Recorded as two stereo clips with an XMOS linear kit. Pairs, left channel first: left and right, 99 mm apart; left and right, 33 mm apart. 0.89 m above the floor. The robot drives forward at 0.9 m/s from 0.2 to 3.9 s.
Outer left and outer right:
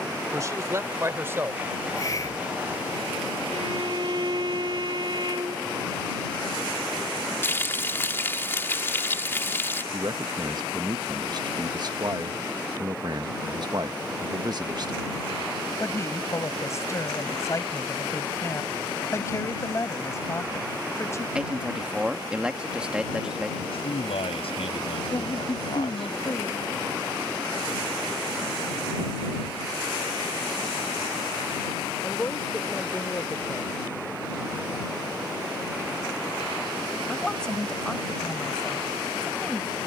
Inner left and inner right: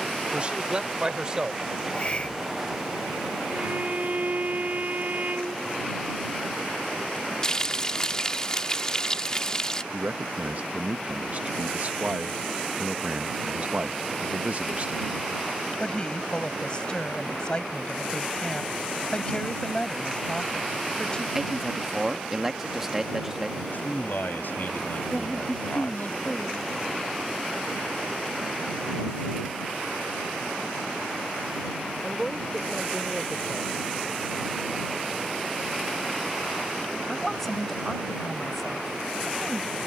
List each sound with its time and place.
0.3 s a man speaking: 35° right (ahead or behind); by 1.6 s 25° right (ahead or behind)
1.7 s a hiss: 40° left (ahead or behind); by 2.9 s 30° left (ahead or behind)
3.5 s a violin: 65° right (ahead or behind); by 5.8 s 60° right (ahead or behind)
7.4 s frying: 25° left (ahead or behind)
9.9 s a man speaking: 45° right (ahead or behind)
15.8 s a woman speaking: 30° left (ahead or behind)
21.4 s a man speaking: 10° right (ahead or behind)
23.6 s a man speaking: 75° left (ahead or behind)
25.1 s a woman speaking: 45° left (ahead or behind)
32.0 s a woman speaking: 20° left (ahead or behind)
37.1 s a woman speaking: 10° left (ahead or behind)